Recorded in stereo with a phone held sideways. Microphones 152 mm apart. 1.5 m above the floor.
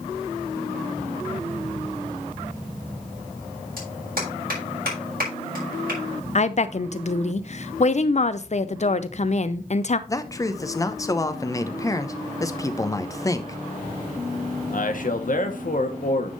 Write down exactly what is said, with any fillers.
I beckoned to Bluty, waiting modestly at the door to come in and tell... That truth is not so often made apparent as people might think. I shall therefore order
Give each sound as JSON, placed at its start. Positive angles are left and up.
{"t": 3.8, "sound": "a clap", "side_deg": -75, "distance_m": 5.0}
{"t": 6.3, "sound": "a woman speaking", "side_deg": 50, "distance_m": 0.6}
{"t": 10.1, "sound": "a man speaking", "side_deg": 20, "distance_m": 0.7}
{"t": 14.7, "sound": "a man speaking", "side_deg": 60, "distance_m": 1.1}